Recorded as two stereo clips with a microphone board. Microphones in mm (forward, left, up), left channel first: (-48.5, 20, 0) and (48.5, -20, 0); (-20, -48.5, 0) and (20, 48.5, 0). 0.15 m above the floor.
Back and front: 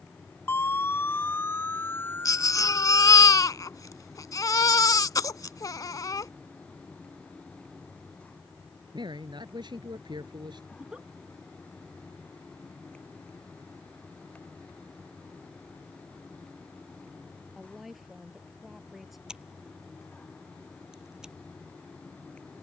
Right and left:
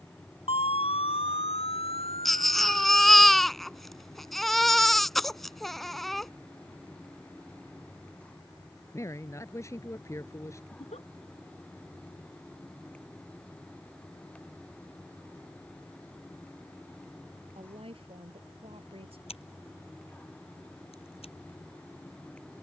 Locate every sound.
0.5 s a siren: 135° right; by 3.2 s 130° right
2.2 s a baby crying: 160° left
8.9 s a man speaking: 55° right
10.7 s a giggle: 105° right
17.6 s a woman speaking: 65° left
19.3 s scissors: 105° right